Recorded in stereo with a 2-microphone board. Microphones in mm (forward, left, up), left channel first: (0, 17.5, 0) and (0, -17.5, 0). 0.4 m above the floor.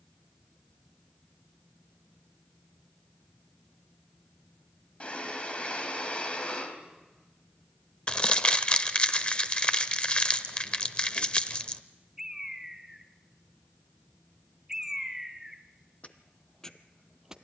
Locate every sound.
5.0 s breathing: 40° left (ahead or behind), 2.0 m
8.1 s crumpling: 30° left (ahead or behind), 0.7 m
12.2 s a bird: 15° right (ahead or behind), 1.8 m
16.0 s footsteps: 45° left (ahead or behind), 0.9 m; by 17.4 s 20° right (ahead or behind), 0.7 m